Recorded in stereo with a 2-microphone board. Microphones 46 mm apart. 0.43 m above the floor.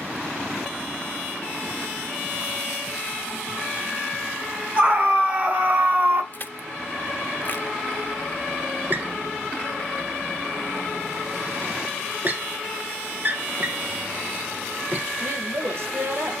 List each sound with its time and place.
4.8 s a scream: 30° right (ahead or behind), 2.5 m; by 6.2 s 40° right (ahead or behind), 1.3 m
6.3 s crushing: 40° left (ahead or behind), 0.6 m
8.9 s a squeak: 45° right (ahead or behind), 1.2 m
15.2 s a woman speaking: 60° right (ahead or behind), 1.8 m